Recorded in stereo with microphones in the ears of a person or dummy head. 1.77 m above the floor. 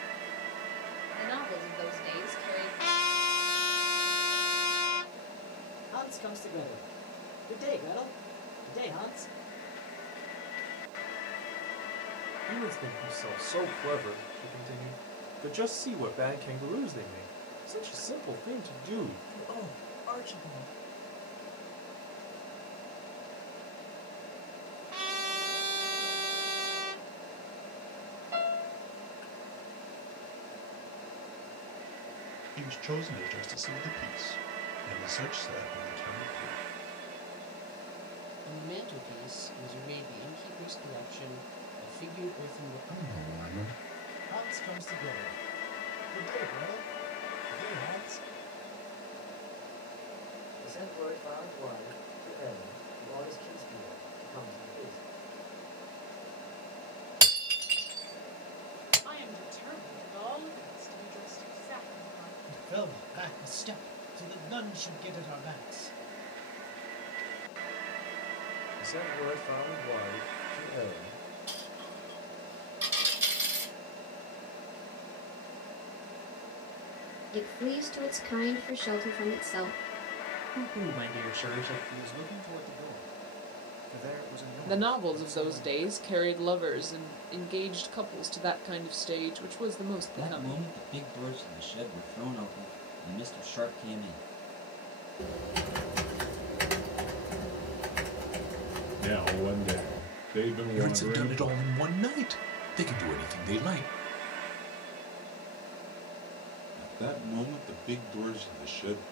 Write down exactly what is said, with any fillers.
The novels of those days carried... Hans comes to Gretel. Good day, Gretel. Good day, Hans. Humans think themselves so clever, she continued, but just see what bad kangaroos they make. Such a simple thing to do. Oh, Archibald. He was chosen as Justice of the Peace, and as such sat on the town court. On the mantelpiece was arrayed the innkeeper's collection of figured earthenware. Hello, Armor. Hans comes to Gretel. Good day, Gretel. Good day, Hans. The sent word found one to Erlen, who always keeps people to come to the feast. I am determined at all events to be dressed exactly like it. Velma, back a step, so that none should get at our backs. The sent word found one to Erlen. It flees to its kind for shelter from itself. Ooh, my dear sir, he was looking toward the door. For there was a the novels of those days carried lovers and engaged couples to that kind of stage, which was the most becoming. That moment, the big doors of the shed were thrown open, and Mister Sharp came in. Now, one day, they've been wandering... have done it all in one night. They can do anything they like. At that moment, the big doors of the shed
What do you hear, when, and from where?
1.1 s a woman speaking: 85° right, 1.1 m; by 2.7 s 45° right (ahead or behind), 0.9 m
2.8 s a trumpet: 30° left (ahead or behind), 1.2 m
5.9 s a man speaking: 50° left (ahead or behind), 0.6 m
12.5 s a man speaking: 60° right (ahead or behind), 0.8 m
19.3 s a woman speaking: 50° left (ahead or behind), 0.8 m
24.9 s a trumpet: 30° right (ahead or behind), 1.8 m
28.3 s a piano: 20° right (ahead or behind), 0.9 m
32.6 s a man speaking: 45° right (ahead or behind), 0.9 m
38.5 s a woman speaking: 25° right (ahead or behind), 0.9 m
42.9 s a man speaking: 65° right (ahead or behind), 1.0 m
44.3 s a man speaking: 65° left (ahead or behind), 0.9 m
50.6 s a man speaking: 10° right (ahead or behind), 1.1 m
57.2 s breaking glass: 15° right (ahead or behind), 2 m
59.0 s a woman speaking: 15° right (ahead or behind), 1.6 m
62.5 s a man speaking: 30° right (ahead or behind), 0.9 m
68.8 s a man speaking: 75° left (ahead or behind), 0.5 m
71.5 s a dropped coin: 15° right (ahead or behind), 1.1 m
77.3 s a woman speaking: 10° right (ahead or behind), 0.7 m
80.5 s a man speaking: 15° right (ahead or behind), 0.8 m
81.9 s a man speaking: 70° right (ahead or behind), 0.7 m
84.7 s a woman speaking: 30° right (ahead or behind), 0.5 m
90.0 s a man speaking: 25° right (ahead or behind), 1.1 m
95.2 s typing on a keyboard: 10° right (ahead or behind), 1.1 m
99.0 s a man speaking: 70° right (ahead or behind), 1.3 m
100.8 s a man speaking: 70° right (ahead or behind), 0.6 m
106.8 s a man speaking: 30° right (ahead or behind), 0.6 m